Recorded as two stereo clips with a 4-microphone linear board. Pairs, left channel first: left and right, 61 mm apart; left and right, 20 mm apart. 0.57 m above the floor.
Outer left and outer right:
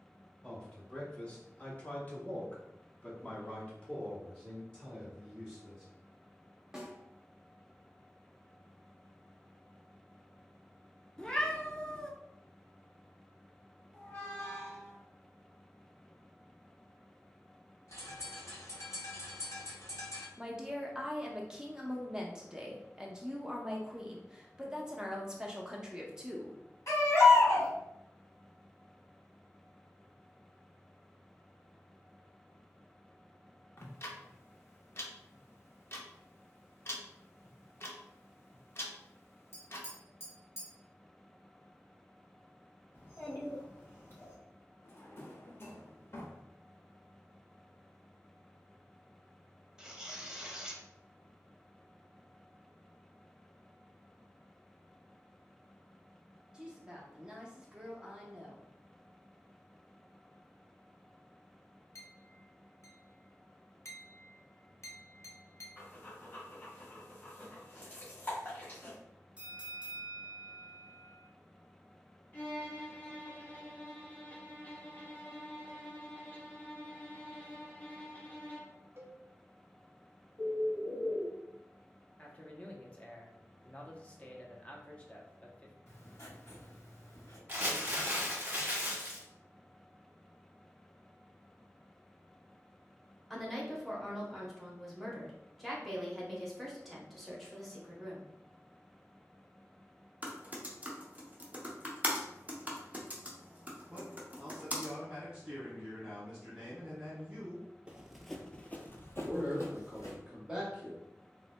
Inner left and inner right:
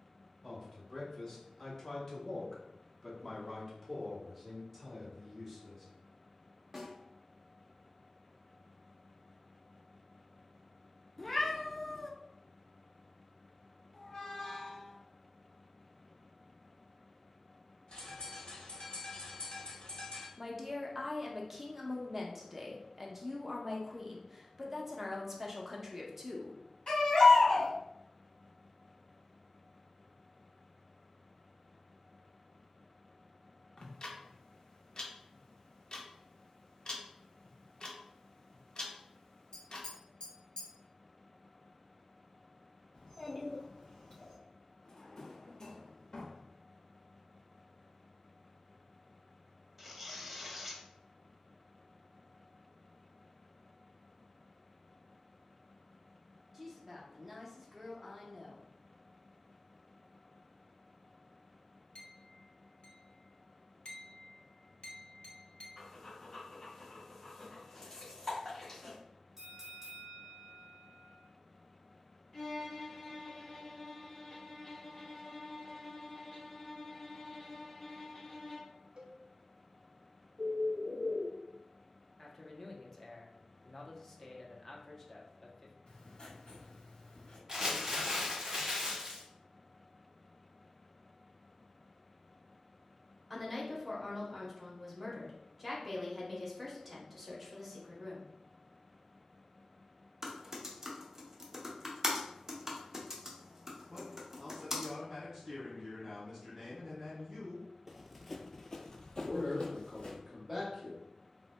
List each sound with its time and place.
0.4 s a man speaking: 20° left (ahead or behind), 1.5 m; by 5.8 s 5° left (ahead or behind), 1.9 m
6.7 s a snare drum: 10° right (ahead or behind), 0.8 m
11.2 s a cat meowing: 10° left (ahead or behind), 0.5 m
13.9 s a squeak: 35° left (ahead or behind), 1.7 m
17.9 s a bird: 60° left (ahead or behind), 0.9 m
20.4 s a woman speaking: 10° right (ahead or behind), 0.6 m
26.9 s a baby crying: 60° left (ahead or behind), 1.7 m
33.8 s ticking: 45° left (ahead or behind), 0.6 m
39.5 s tapping: 45° left (ahead or behind), 1.7 m
42.9 s a child speaking: 45° left (ahead or behind), 1.5 m
44.8 s a drawer: 40° left (ahead or behind), 0.7 m
49.8 s tearing paper: 10° right (ahead or behind), 0.5 m
56.5 s a woman speaking: 15° right (ahead or behind), 0.7 m
62.0 s a clink: 50° left (ahead or behind), 0.6 m
65.8 s breathing: 35° left (ahead or behind), 1.9 m
69.4 s a bell: 25° right (ahead or behind), 0.7 m
72.3 s a violin: 25° left (ahead or behind), 0.8 m
79.0 s a cowbell: 40° right (ahead or behind), 0.5 m
80.4 s a bird: 30° left (ahead or behind), 0.6 m
82.2 s a man speaking: 20° left (ahead or behind), 0.6 m
85.9 s writing: 50° left (ahead or behind), 0.9 m
87.5 s crumpling: 30° right (ahead or behind), 1.2 m
93.3 s a woman speaking: 5° left (ahead or behind), 0.9 m
100.2 s typing on a keyboard: 25° right (ahead or behind), 0.6 m
103.9 s a man speaking: 15° right (ahead or behind), 1.0 m
107.9 s running footsteps: 20° right (ahead or behind), 0.5 m; by 110.2 s 55° left (ahead or behind), 1.1 m
109.2 s a man speaking: 10° right (ahead or behind), 1.0 m